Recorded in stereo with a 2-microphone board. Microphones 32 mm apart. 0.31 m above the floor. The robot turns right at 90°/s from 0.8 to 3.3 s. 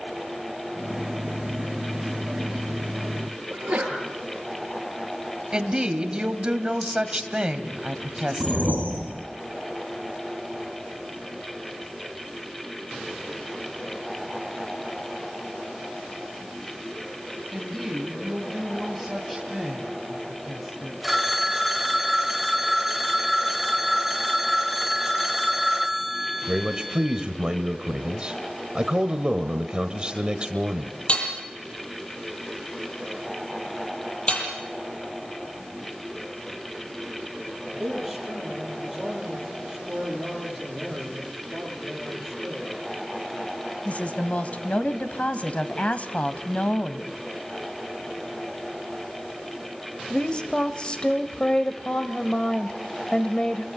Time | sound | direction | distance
3.5 | a sneeze | 45° right (ahead or behind) | 6.5 m
5.5 | a woman speaking | 25° right (ahead or behind) | 1.9 m
8.4 | a whoosh | 65° right (ahead or behind) | 6.5 m
17.5 | a woman speaking | centre (ahead or behind) | 2.5 m
21.0 | a phone ringing | centre (ahead or behind) | 0.8 m
26.5 | a man speaking | 30° right (ahead or behind) | 1.2 m
31.1 | hammering | 35° left (ahead or behind) | 7.5 m
37.7 | a man speaking | 5° right (ahead or behind) | 9.5 m
43.9 | a woman speaking | 45° left (ahead or behind) | 1.5 m
50.1 | a woman speaking | 35° left (ahead or behind) | 1.1 m